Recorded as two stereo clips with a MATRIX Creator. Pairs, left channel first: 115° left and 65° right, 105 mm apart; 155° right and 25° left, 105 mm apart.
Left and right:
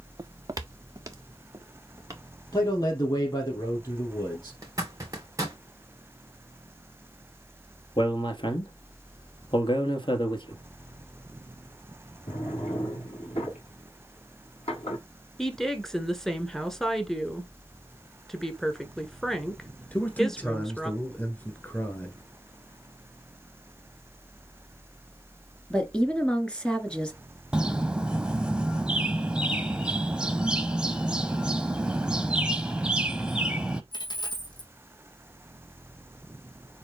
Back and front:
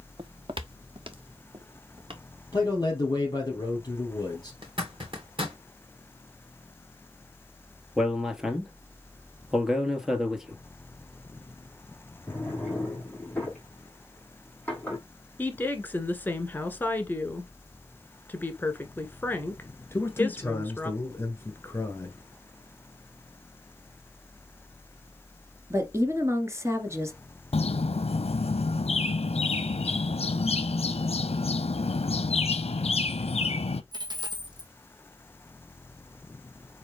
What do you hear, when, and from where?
0.2 s footsteps: 15° right, 0.7 m; by 2.2 s 10° right, 2 m
2.5 s a man speaking: 155° left, 3 m
4.6 s a zipper: 10° right, 2.5 m
8.0 s a man speaking: 105° left, 1.7 m
12.3 s a drawer: 125° left, 3 m
15.4 s a woman speaking: 170° right, 1.1 m
19.9 s a man speaking: 165° left, 1.3 m
25.7 s a woman speaking: 45° left, 1.5 m
27.5 s a bird: 150° right, 0.7 m
33.9 s a dropped coin: 65° left, 1.5 m